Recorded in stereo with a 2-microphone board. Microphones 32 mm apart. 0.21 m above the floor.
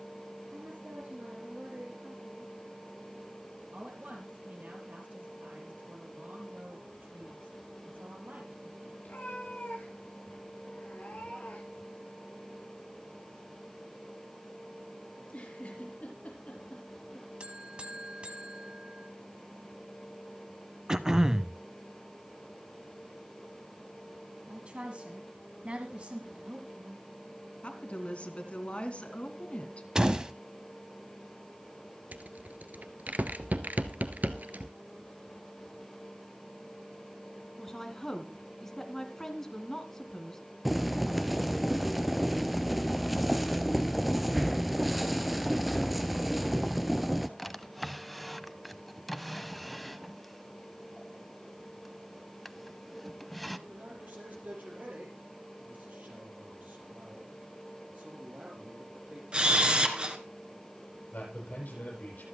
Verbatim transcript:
All at once, he now cast his eyes toward a long row of trees and saw a light. I'll try, sir. Now that there's something to hope for. How could Elizabeth Eliza open it? What I hope is that my friends will not suppose... That the pension at the beach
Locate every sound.
0.5 s a woman speaking: 65° right (ahead or behind), 3 m
3.7 s a woman speaking: 75° right (ahead or behind), 5 m
9.0 s a cat meowing: 60° left (ahead or behind), 8.5 m
15.2 s a giggle: 45° left (ahead or behind), 5 m
17.4 s a buzzer: 35° right (ahead or behind), 1.3 m
20.9 s throat clearing: 20° right (ahead or behind), 0.6 m
24.5 s a woman speaking: 40° right (ahead or behind), 1.7 m
27.6 s a woman speaking: 45° left (ahead or behind), 2.5 m
29.9 s a door slam: 25° right (ahead or behind), 1.0 m
32.1 s a rattle: 70° right (ahead or behind), 1.0 m
37.6 s a woman speaking: 15° left (ahead or behind), 2 m
40.6 s boiling: centre (ahead or behind), 1.0 m
47.4 s a drawer: centre (ahead or behind), 0.7 m
53.7 s a man speaking: 65° right (ahead or behind), 6 m
59.3 s a camera shutter: 40° right (ahead or behind), 1.9 m
61.1 s a man speaking: 65° left (ahead or behind), 9.5 m